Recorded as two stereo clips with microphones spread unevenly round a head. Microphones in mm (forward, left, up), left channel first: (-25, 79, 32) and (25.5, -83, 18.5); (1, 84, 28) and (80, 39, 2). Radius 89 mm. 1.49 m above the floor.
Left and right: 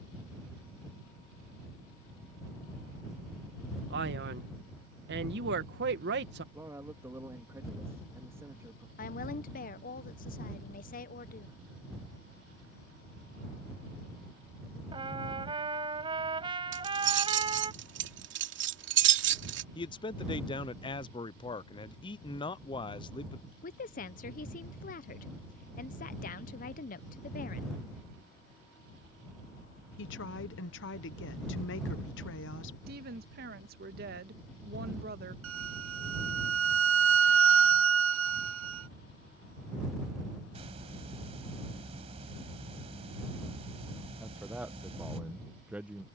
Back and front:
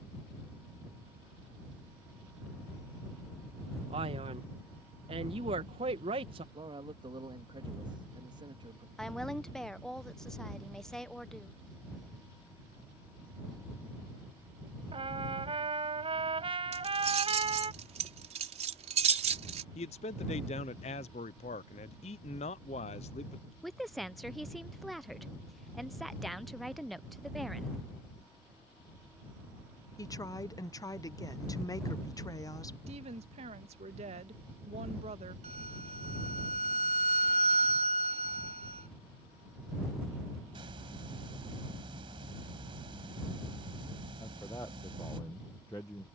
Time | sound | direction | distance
3.9 | a man speaking | 50° right | ?
6.5 | a man speaking | 5° left | ?
9.0 | a woman speaking | 65° left | ?
14.9 | a trumpet | 5° right | ?
16.7 | keys jangling | 50° right | ?
19.8 | a man speaking | 170° left | ?
23.6 | a woman speaking | 65° left | ?
30.0 | a woman speaking | 95° left | ?
32.9 | a woman speaking | 35° right | ?
35.4 | a violin | 80° right | ?
40.5 | a hiss | 30° right | ?
44.2 | a man speaking | 155° right | ?